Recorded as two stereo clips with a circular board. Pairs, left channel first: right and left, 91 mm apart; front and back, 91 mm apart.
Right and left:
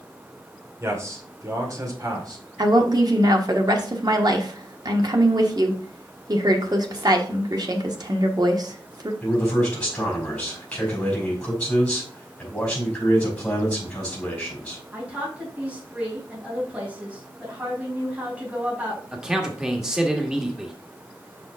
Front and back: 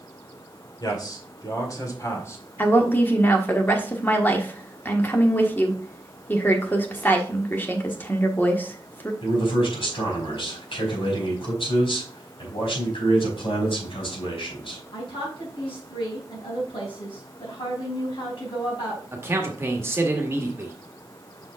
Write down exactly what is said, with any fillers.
Yes, the ox has passed. I won't leave you now for the rest of my life. I'm coming with you, he heard close beside him Grushenka's tender voice. They were the first astronomers, calculating eclipses and watching the periods of planets and constellations. I talked at these three and other places, but hardly knew how to go about. A counterpane set in immediately.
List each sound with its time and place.
0.8 s a man speaking: 35° left, 2.5 m; by 2.4 s 55° left, 2 m
2.6 s a woman speaking: 65° left, 1.3 m
9.2 s a man speaking: 10° right, 4 m
14.9 s a woman speaking: 15° left, 4 m
19.1 s a man speaking: 165° left, 1.3 m